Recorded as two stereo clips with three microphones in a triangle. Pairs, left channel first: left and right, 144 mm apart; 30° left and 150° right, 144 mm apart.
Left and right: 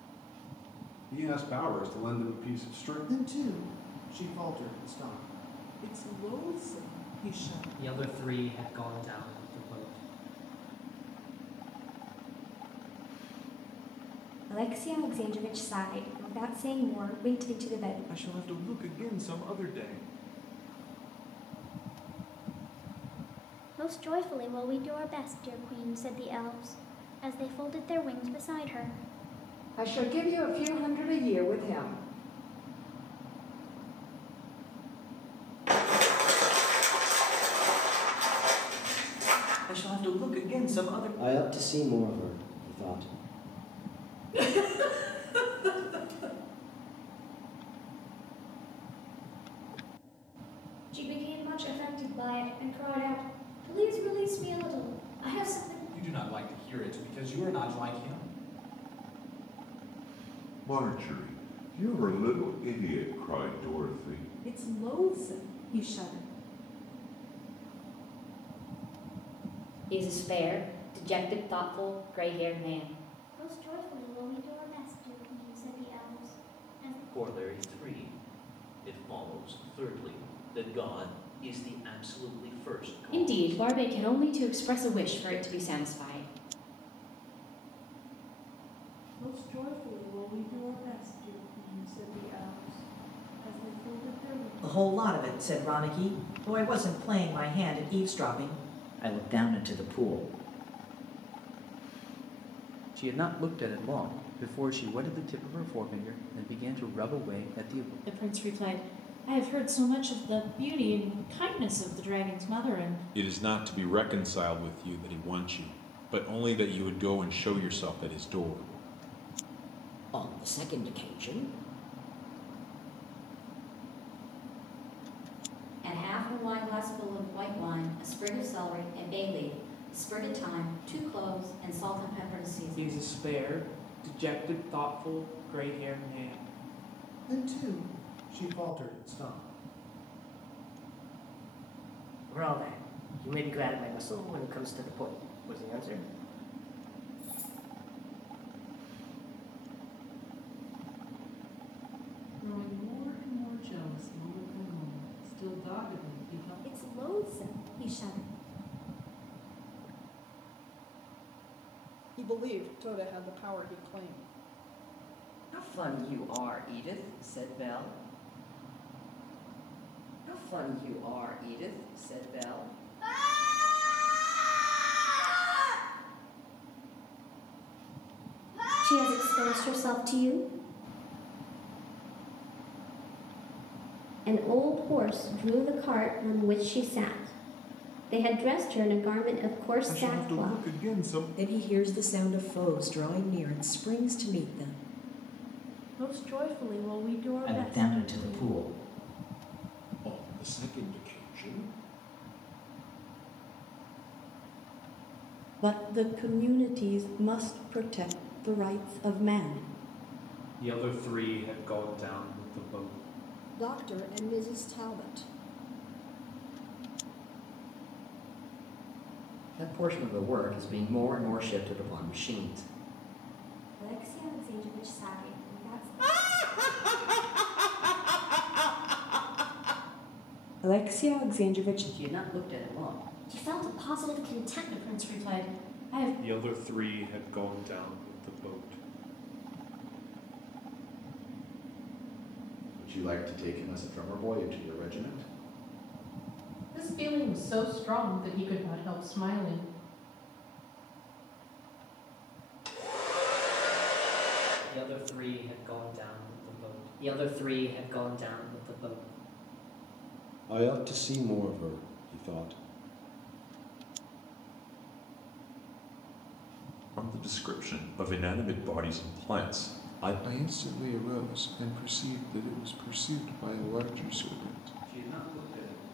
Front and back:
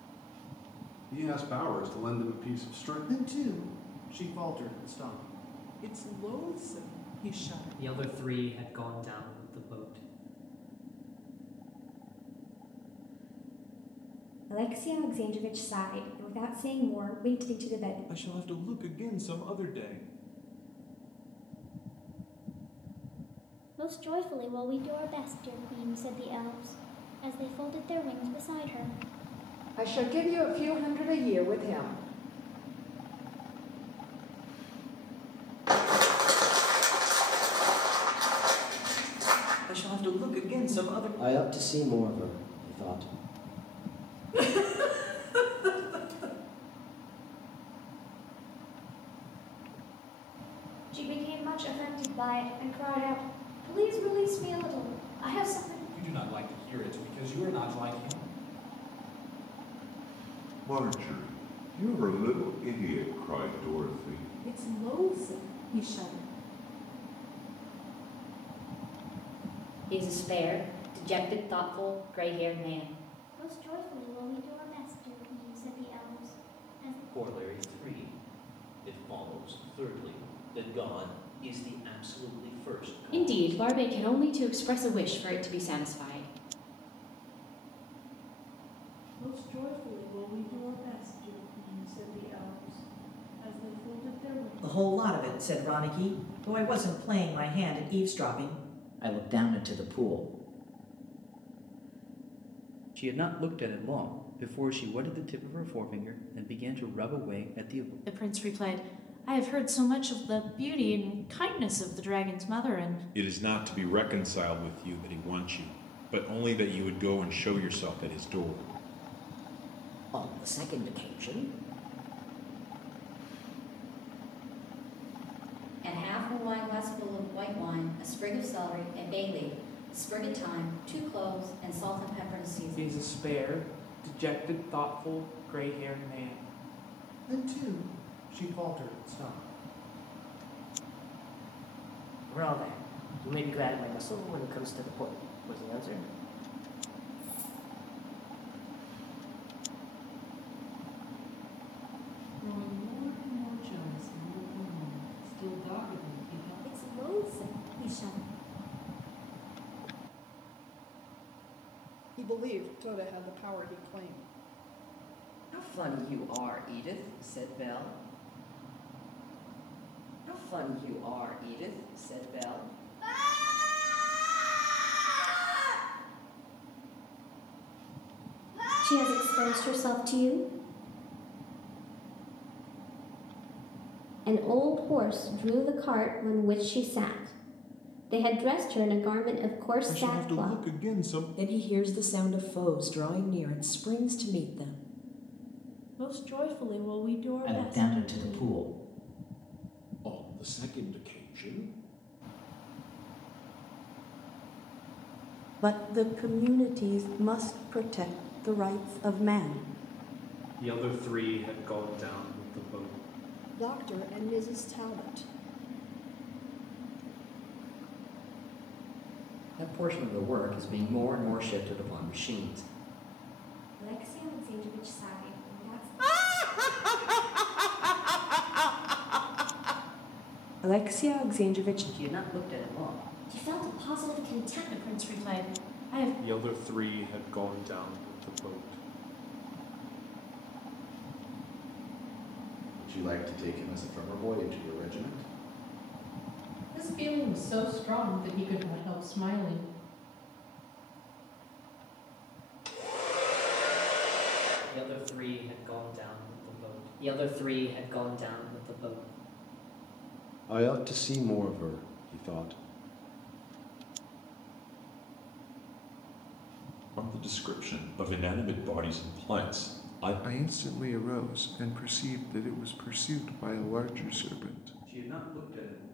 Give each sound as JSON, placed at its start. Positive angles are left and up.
{"t": 1.1, "sound": "a man speaking", "azimuth_deg": 105, "distance_m": 1.2}
{"t": 3.1, "sound": "a man speaking", "azimuth_deg": -50, "distance_m": 2.0}
{"t": 5.8, "sound": "a woman speaking", "azimuth_deg": 125, "distance_m": 1.2}
{"t": 7.8, "sound": "a man speaking", "azimuth_deg": 140, "distance_m": 2.0}
{"t": 14.5, "sound": "a woman speaking", "azimuth_deg": 5, "distance_m": 0.8}
{"t": 18.1, "sound": "a man speaking", "azimuth_deg": -10, "distance_m": 0.8}
{"t": 23.8, "sound": "a woman speaking", "azimuth_deg": -175, "distance_m": 0.6}
{"t": 29.8, "sound": "a woman speaking", "azimuth_deg": 150, "distance_m": 2.0}
{"t": 35.7, "sound": "crushing", "azimuth_deg": -95, "distance_m": 0.6}
{"t": 39.7, "sound": "a man speaking", "azimuth_deg": 170, "distance_m": 2.0}
{"t": 41.2, "sound": "a man speaking", "azimuth_deg": -100, "distance_m": 1.2}
{"t": 44.3, "sound": "a giggle", "azimuth_deg": -80, "distance_m": 1.6}
{"t": 50.9, "sound": "a woman speaking", "azimuth_deg": -110, "distance_m": 3.5}
{"t": 55.9, "sound": "a man speaking", "azimuth_deg": 175, "distance_m": 2.5}
{"t": 60.7, "sound": "a man speaking", "azimuth_deg": 140, "distance_m": 0.9}
{"t": 64.5, "sound": "a woman speaking", "azimuth_deg": 165, "distance_m": 0.9}
{"t": 69.9, "sound": "a woman speaking", "azimuth_deg": 55, "distance_m": 1.8}
{"t": 73.4, "sound": "a woman speaking", "azimuth_deg": -120, "distance_m": 3.0}
{"t": 77.1, "sound": "a man speaking", "azimuth_deg": 175, "distance_m": 2.5}
{"t": 83.1, "sound": "a woman speaking", "azimuth_deg": 70, "distance_m": 1.5}
{"t": 89.2, "sound": "a woman speaking", "azimuth_deg": -105, "distance_m": 1.8}
{"t": 94.6, "sound": "a man speaking", "azimuth_deg": -150, "distance_m": 1.4}
{"t": 99.0, "sound": "a man speaking", "azimuth_deg": 165, "distance_m": 0.9}
{"t": 103.0, "sound": "a man speaking", "azimuth_deg": -150, "distance_m": 0.6}
{"t": 108.1, "sound": "a woman speaking", "azimuth_deg": -60, "distance_m": 1.0}
{"t": 113.2, "sound": "a man speaking", "azimuth_deg": -140, "distance_m": 0.6}
{"t": 120.1, "sound": "a man speaking", "azimuth_deg": 140, "distance_m": 0.7}
{"t": 125.8, "sound": "a woman speaking", "azimuth_deg": -130, "distance_m": 3.0}
{"t": 132.8, "sound": "a woman speaking", "azimuth_deg": -45, "distance_m": 1.4}
{"t": 137.3, "sound": "a man speaking", "azimuth_deg": 140, "distance_m": 2.5}
{"t": 142.3, "sound": "a man speaking", "azimuth_deg": -30, "distance_m": 0.9}
{"t": 147.2, "sound": "keys jangling", "azimuth_deg": -130, "distance_m": 4.0}
{"t": 152.4, "sound": "a woman speaking", "azimuth_deg": 60, "distance_m": 2.0}
{"t": 156.6, "sound": "a woman speaking", "azimuth_deg": 165, "distance_m": 0.6}
{"t": 162.2, "sound": "a woman speaking", "azimuth_deg": -130, "distance_m": 0.6}
{"t": 165.5, "sound": "a woman speaking", "azimuth_deg": 50, "distance_m": 1.2}
{"t": 170.3, "sound": "a woman speaking", "azimuth_deg": -110, "distance_m": 1.4}
{"t": 173.0, "sound": "a shout", "azimuth_deg": -165, "distance_m": 1.5}
{"t": 178.8, "sound": "a woman speaking", "azimuth_deg": -30, "distance_m": 1.2}
{"t": 184.3, "sound": "a woman speaking", "azimuth_deg": -100, "distance_m": 0.6}
{"t": 189.9, "sound": "a man speaking", "azimuth_deg": 25, "distance_m": 0.6}
{"t": 191.4, "sound": "a woman speaking", "azimuth_deg": 85, "distance_m": 0.7}
{"t": 196.0, "sound": "a woman speaking", "azimuth_deg": -15, "distance_m": 0.7}
{"t": 197.4, "sound": "a man speaking", "azimuth_deg": 50, "distance_m": 2.0}
{"t": 200.0, "sound": "a man speaking", "azimuth_deg": 75, "distance_m": 1.3}
{"t": 205.6, "sound": "a woman speaking", "azimuth_deg": -80, "distance_m": 0.7}
{"t": 210.6, "sound": "a man speaking", "azimuth_deg": 130, "distance_m": 1.6}
{"t": 213.6, "sound": "a woman speaking", "azimuth_deg": 50, "distance_m": 0.5}
{"t": 219.6, "sound": "a man speaking", "azimuth_deg": -120, "distance_m": 1.1}
{"t": 223.8, "sound": "a woman speaking", "azimuth_deg": -145, "distance_m": 3.0}
{"t": 226.0, "sound": "laughter", "azimuth_deg": 120, "distance_m": 0.8}
{"t": 230.6, "sound": "a woman speaking", "azimuth_deg": 125, "distance_m": 0.8}
{"t": 231.9, "sound": "a man speaking", "azimuth_deg": -50, "distance_m": 1.5}
{"t": 233.3, "sound": "a woman speaking", "azimuth_deg": -175, "distance_m": 1.7}
{"t": 234.7, "sound": "a woman speaking", "azimuth_deg": -55, "distance_m": 2.0}
{"t": 236.2, "sound": "a man speaking", "azimuth_deg": -90, "distance_m": 0.7}
{"t": 242.8, "sound": "a man speaking", "azimuth_deg": -100, "distance_m": 1.7}
{"t": 246.7, "sound": "a woman speaking", "azimuth_deg": -150, "distance_m": 3.0}
{"t": 252.7, "sound": "a hair dryer", "azimuth_deg": 50, "distance_m": 1.2}
{"t": 254.7, "sound": "a man speaking", "azimuth_deg": -125, "distance_m": 4.0}
{"t": 257.0, "sound": "a man speaking", "azimuth_deg": -115, "distance_m": 1.6}
{"t": 260.5, "sound": "a man speaking", "azimuth_deg": -55, "distance_m": 0.7}
{"t": 267.0, "sound": "a man speaking", "azimuth_deg": -155, "distance_m": 0.9}
{"t": 270.2, "sound": "a man speaking", "azimuth_deg": -45, "distance_m": 0.5}
{"t": 274.9, "sound": "a man speaking", "azimuth_deg": -85, "distance_m": 3.0}